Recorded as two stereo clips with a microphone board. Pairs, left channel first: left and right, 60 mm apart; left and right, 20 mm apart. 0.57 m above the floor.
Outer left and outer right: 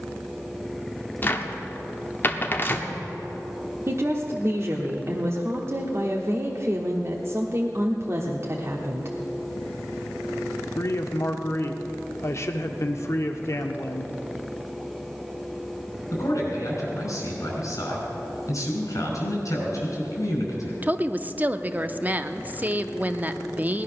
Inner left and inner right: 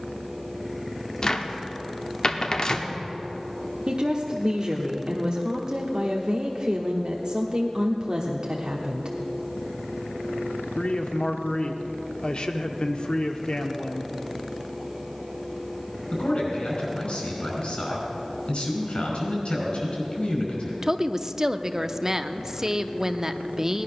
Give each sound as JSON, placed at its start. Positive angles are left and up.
{"t": 1.2, "sound": "a cupboard door", "side_deg": 35, "distance_m": 1.1}
{"t": 3.9, "sound": "a woman speaking", "side_deg": -45, "distance_m": 1.2}
{"t": 10.8, "sound": "a man speaking", "side_deg": 50, "distance_m": 1.2}
{"t": 16.1, "sound": "a man speaking", "side_deg": 55, "distance_m": 5.0}
{"t": 20.8, "sound": "a woman speaking", "side_deg": -25, "distance_m": 0.6}